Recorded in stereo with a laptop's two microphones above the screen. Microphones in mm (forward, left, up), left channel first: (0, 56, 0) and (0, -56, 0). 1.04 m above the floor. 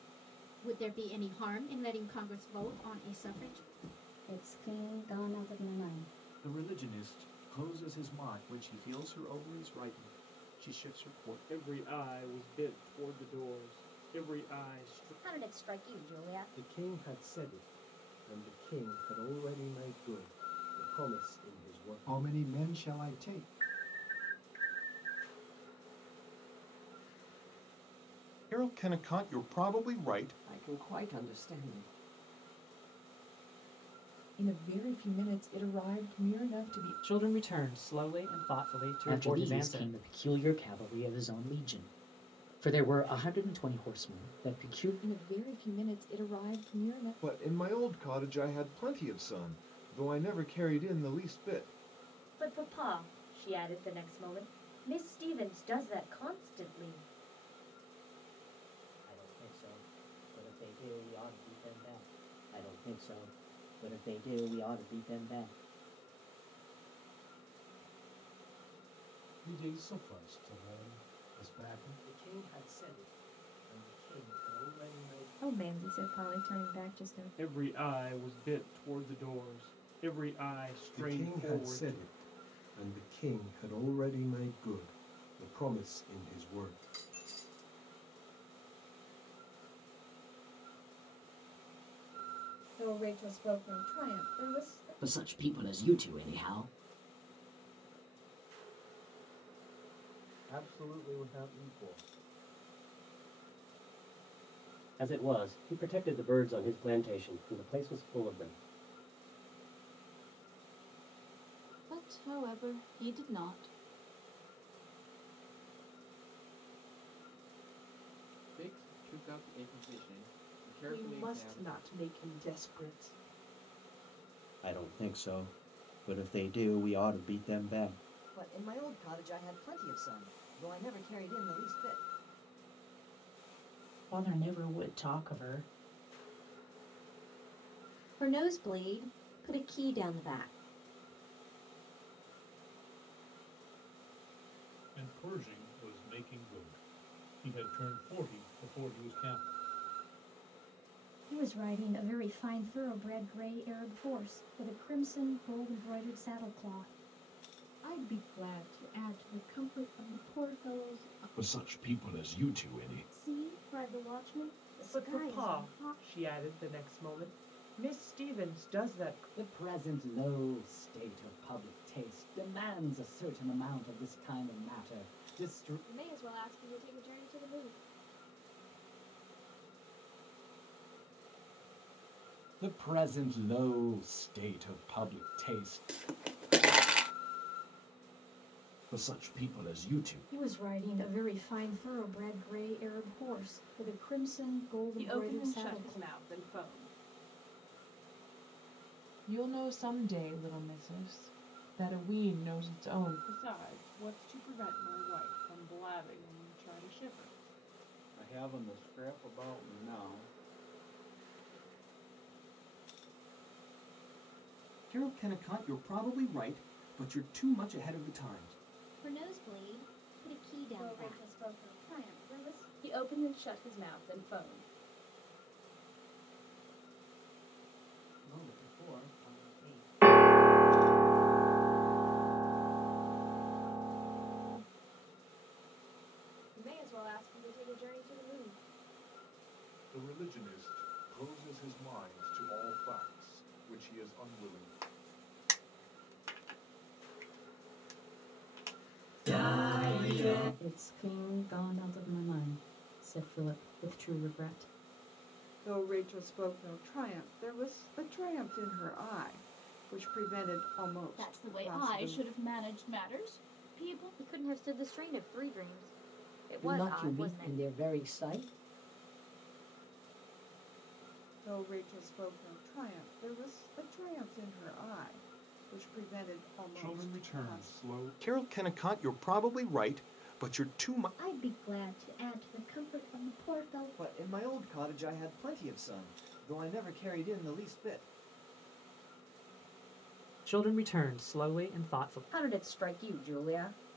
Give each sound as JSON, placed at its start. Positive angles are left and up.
{"t": 0.6, "sound": "a woman speaking", "side_deg": 55, "distance_m": 1.8}
{"t": 2.6, "sound": "footsteps", "side_deg": 35, "distance_m": 1.9}
{"t": 4.3, "sound": "a woman speaking", "side_deg": 70, "distance_m": 1.0}
{"t": 6.4, "sound": "a man speaking", "side_deg": 55, "distance_m": 0.9}
{"t": 8.5, "sound": "a man speaking", "side_deg": -40, "distance_m": 0.9}
{"t": 11.5, "sound": "a man speaking", "side_deg": 45, "distance_m": 1.1}
{"t": 15.2, "sound": "a woman speaking", "side_deg": -35, "distance_m": 0.6}
{"t": 16.6, "sound": "a man speaking", "side_deg": 40, "distance_m": 0.7}
{"t": 22.1, "sound": "a man speaking", "side_deg": 45, "distance_m": 1.8}
{"t": 23.6, "sound": "an alarm", "side_deg": 30, "distance_m": 1.7}
{"t": 28.5, "sound": "a man speaking", "side_deg": 0, "distance_m": 0.7}
{"t": 30.5, "sound": "a man speaking", "side_deg": -20, "distance_m": 1.0}
{"t": 34.4, "sound": "a woman speaking", "side_deg": 40, "distance_m": 1.1}
{"t": 37.0, "sound": "a man speaking", "side_deg": 50, "distance_m": 0.7}
{"t": 39.1, "sound": "a man speaking", "side_deg": 35, "distance_m": 0.7}
{"t": 45.0, "sound": "a woman speaking", "side_deg": 45, "distance_m": 0.6}
{"t": 47.2, "sound": "a man speaking", "side_deg": 5, "distance_m": 0.6}
{"t": 52.4, "sound": "a woman speaking", "side_deg": 15, "distance_m": 1.2}
{"t": 59.1, "sound": "a man speaking", "side_deg": 35, "distance_m": 1.4}
{"t": 62.5, "sound": "a man speaking", "side_deg": 35, "distance_m": 0.8}
{"t": 69.4, "sound": "a man speaking", "side_deg": 45, "distance_m": 1.8}
{"t": 72.0, "sound": "a man speaking", "side_deg": 0, "distance_m": 1.4}
{"t": 75.4, "sound": "a woman speaking", "side_deg": 15, "distance_m": 0.5}
{"t": 77.4, "sound": "a man speaking", "side_deg": 10, "distance_m": 0.6}
{"t": 81.0, "sound": "a man speaking", "side_deg": 35, "distance_m": 0.9}
{"t": 86.8, "sound": "a dropped coin", "side_deg": -25, "distance_m": 0.9}
{"t": 92.8, "sound": "a woman speaking", "side_deg": 50, "distance_m": 1.7}
{"t": 95.0, "sound": "a man speaking", "side_deg": -45, "distance_m": 0.9}
{"t": 100.5, "sound": "a man speaking", "side_deg": -15, "distance_m": 0.7}
{"t": 105.0, "sound": "a man speaking", "side_deg": 10, "distance_m": 0.9}
{"t": 111.9, "sound": "a woman speaking", "side_deg": -35, "distance_m": 0.6}
{"t": 118.6, "sound": "a man speaking", "side_deg": -15, "distance_m": 1.2}
{"t": 120.9, "sound": "a woman speaking", "side_deg": 40, "distance_m": 1.7}
{"t": 124.6, "sound": "a man speaking", "side_deg": 60, "distance_m": 0.6}
{"t": 128.4, "sound": "a man speaking", "side_deg": 35, "distance_m": 0.7}
{"t": 134.1, "sound": "a woman speaking", "side_deg": 50, "distance_m": 1.7}
{"t": 138.2, "sound": "a woman speaking", "side_deg": 35, "distance_m": 0.9}
{"t": 144.9, "sound": "a man speaking", "side_deg": 80, "distance_m": 1.2}
{"t": 151.3, "sound": "a woman speaking", "side_deg": -20, "distance_m": 0.9}
{"t": 157.8, "sound": "a woman speaking", "side_deg": 70, "distance_m": 1.3}
{"t": 161.4, "sound": "a man speaking", "side_deg": 55, "distance_m": 1.2}
{"t": 163.1, "sound": "a woman speaking", "side_deg": 30, "distance_m": 1.1}
{"t": 164.9, "sound": "a woman speaking", "side_deg": -10, "distance_m": 0.9}
{"t": 169.4, "sound": "a man speaking", "side_deg": 60, "distance_m": 1.4}
{"t": 175.9, "sound": "a woman speaking", "side_deg": 40, "distance_m": 1.2}
{"t": 182.6, "sound": "a man speaking", "side_deg": -60, "distance_m": 0.8}
{"t": 185.9, "sound": "a pop", "side_deg": -10, "distance_m": 0.6}
{"t": 188.9, "sound": "a man speaking", "side_deg": -30, "distance_m": 0.7}
{"t": 190.3, "sound": "a woman speaking", "side_deg": 35, "distance_m": 1.4}
{"t": 195.0, "sound": "a woman speaking", "side_deg": 10, "distance_m": 1.1}
{"t": 199.3, "sound": "a woman speaking", "side_deg": -45, "distance_m": 0.8}
{"t": 203.3, "sound": "a woman speaking", "side_deg": 55, "distance_m": 0.7}
{"t": 208.2, "sound": "a man speaking", "side_deg": 45, "distance_m": 1.0}
{"t": 214.9, "sound": "a man speaking", "side_deg": -5, "distance_m": 1.7}
{"t": 219.0, "sound": "a woman speaking", "side_deg": 50, "distance_m": 0.9}
{"t": 220.8, "sound": "a woman speaking", "side_deg": 15, "distance_m": 0.9}
{"t": 222.8, "sound": "a woman speaking", "side_deg": 40, "distance_m": 1.0}
{"t": 228.2, "sound": "a man speaking", "side_deg": 45, "distance_m": 1.8}
{"t": 230.0, "sound": "a piano", "side_deg": -20, "distance_m": 0.5}
{"t": 236.6, "sound": "a woman speaking", "side_deg": -25, "distance_m": 0.6}
{"t": 239.9, "sound": "a man speaking", "side_deg": 15, "distance_m": 1.4}
{"t": 244.8, "sound": "a crack", "side_deg": -25, "distance_m": 0.7}
{"t": 249.3, "sound": "singing", "side_deg": -5, "distance_m": 1.0}
{"t": 250.6, "sound": "a woman speaking", "side_deg": 60, "distance_m": 1.2}
{"t": 255.7, "sound": "a woman speaking", "side_deg": 15, "distance_m": 0.8}
{"t": 261.2, "sound": "a woman speaking", "side_deg": 65, "distance_m": 0.7}
{"t": 264.2, "sound": "a woman speaking", "side_deg": -35, "distance_m": 0.5}
{"t": 266.6, "sound": "a man speaking", "side_deg": -10, "distance_m": 1.3}
{"t": 271.4, "sound": "a woman speaking", "side_deg": 25, "distance_m": 0.7}
{"t": 276.8, "sound": "a man speaking", "side_deg": -20, "distance_m": 1.0}
{"t": 278.2, "sound": "a man speaking", "side_deg": 0, "distance_m": 0.5}
{"t": 281.2, "sound": "a woman speaking", "side_deg": 65, "distance_m": 1.3}
{"t": 284.0, "sound": "a man speaking", "side_deg": -20, "distance_m": 0.9}
{"t": 290.5, "sound": "a man speaking", "side_deg": 25, "distance_m": 0.5}
{"t": 292.3, "sound": "a woman speaking", "side_deg": 35, "distance_m": 0.9}